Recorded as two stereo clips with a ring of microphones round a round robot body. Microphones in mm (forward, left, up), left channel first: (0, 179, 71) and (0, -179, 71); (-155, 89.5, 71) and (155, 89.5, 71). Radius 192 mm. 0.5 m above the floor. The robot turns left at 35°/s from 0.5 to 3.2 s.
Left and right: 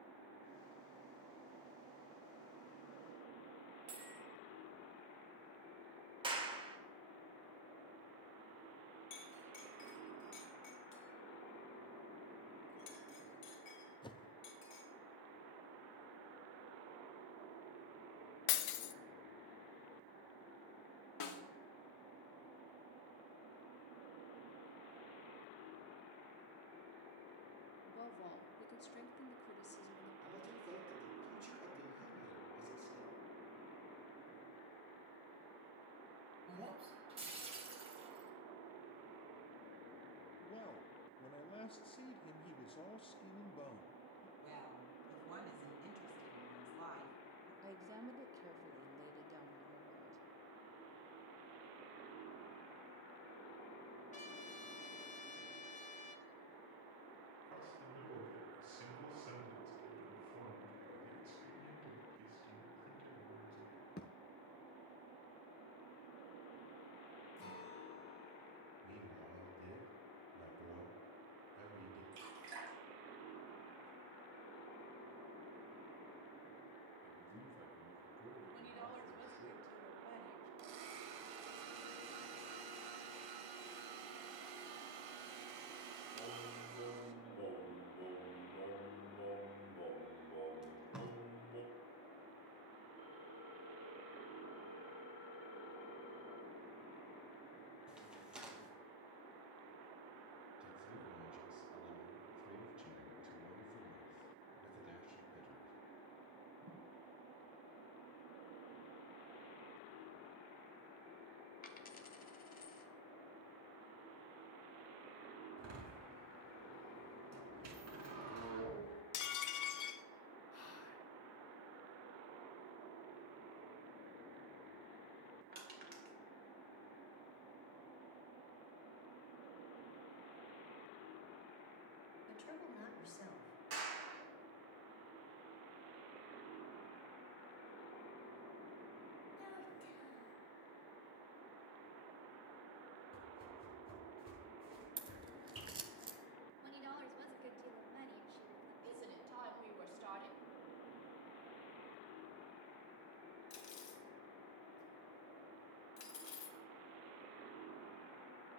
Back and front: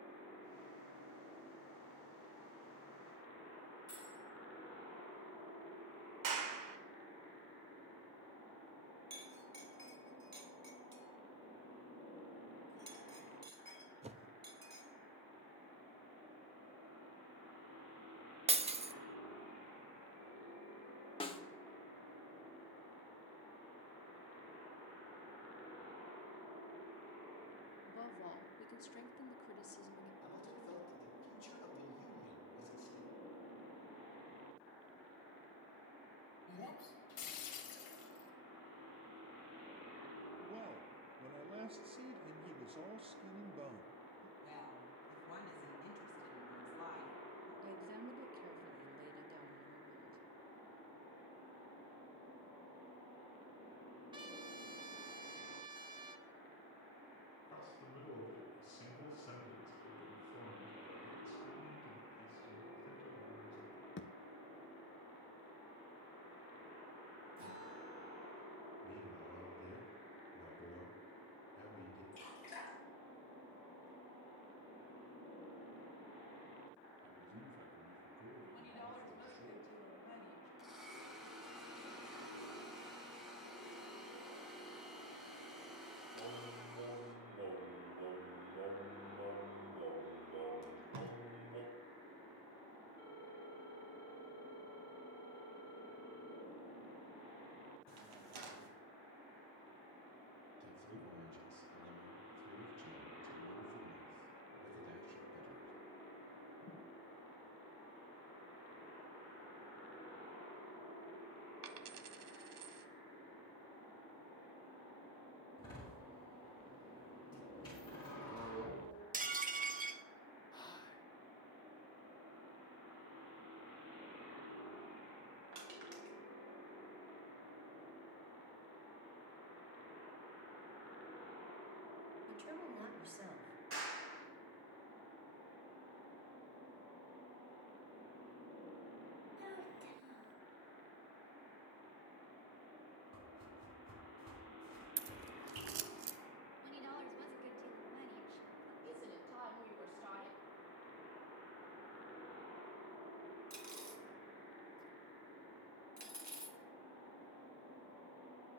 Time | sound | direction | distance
3.9 | a bell | 80° right | 5.5 m
6.2 | a clap | 15° right | 1.7 m
9.1 | a clink | 60° left | 3.5 m
14.0 | a whoosh | 35° left | 0.7 m
18.5 | breaking glass | 70° left | 0.8 m
21.2 | a snare drum | 110° left | 1.6 m
27.9 | a woman speaking | 145° left | 1.1 m
30.2 | a man speaking | 150° right | 4.5 m
36.5 | breaking glass | 165° right | 2 m
40.4 | a man speaking | 40° left | 0.8 m
44.4 | a woman speaking | 135° right | 4 m
47.6 | a woman speaking | 20° right | 1.0 m
54.1 | a trumpet | 55° left | 1.3 m
57.5 | a man speaking | 105° right | 4.5 m
64.0 | a thud | 145° left | 0.5 m
67.4 | a guitar | 35° left | 7 m
68.8 | a man speaking | 105° right | 3 m
72.1 | dripping | 110° right | 8 m
77.0 | a man speaking | 5° right | 7 m
78.5 | a woman speaking | 120° right | 3.5 m
80.6 | a blender | 90° right | 1.3 m
86.1 | singing | 20° left | 5 m
90.6 | tape being pulled | straight ahead | 2.5 m
93.0 | a ringtone | 35° left | 2.5 m
97.9 | a crack | straight ahead | 3 m
100.6 | a man speaking | 5° right | 7 m
106.6 | a thud | 125° right | 4.5 m
111.6 | a dropped coin | 20° left | 0.8 m
115.6 | a door slam | 100° right | 4 m
119.1 | dishes clattering | 60° left | 0.9 m
120.5 | whispering | 110° left | 1.1 m
125.5 | crushing | 25° right | 3 m
132.3 | a woman speaking | 70° left | 3 m
133.7 | a clap | 55° right | 5 m
139.4 | a child speaking | 60° left | 1.6 m
143.1 | a whoosh | 15° right | 6 m
145.0 | scissors | 15° right | 0.7 m
146.6 | a woman speaking | 30° right | 1.8 m
148.8 | a woman speaking | 85° right | 2.5 m
153.5 | cutlery clinking | 65° left | 2 m